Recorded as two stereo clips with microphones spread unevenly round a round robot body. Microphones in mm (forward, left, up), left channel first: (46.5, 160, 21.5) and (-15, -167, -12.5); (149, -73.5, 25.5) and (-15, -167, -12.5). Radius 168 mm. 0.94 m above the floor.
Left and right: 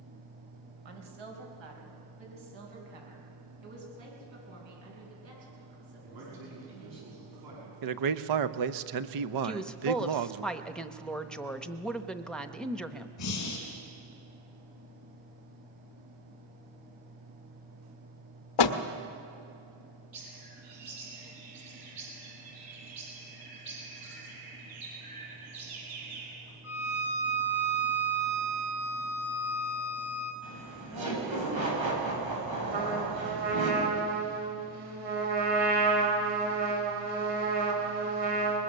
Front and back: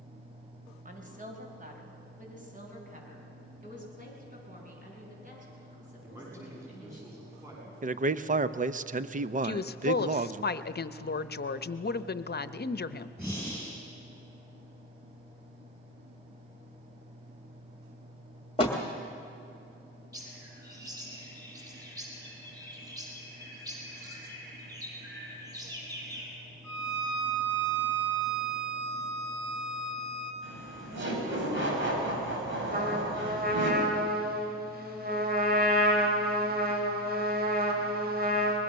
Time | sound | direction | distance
0.8 | a woman speaking | 105° right | 4 m
6.0 | a man speaking | 75° right | 7.5 m
7.8 | a man speaking | 115° right | 0.8 m
9.4 | a woman speaking | 10° right | 0.9 m
13.2 | breathing | 125° left | 5 m
18.6 | a door slam | 105° left | 1.0 m
20.1 | a bird | 80° right | 6.5 m
26.6 | a violin | 175° left | 2.5 m
30.4 | laughter | 140° right | 7 m
32.7 | a trumpet | 115° right | 4.5 m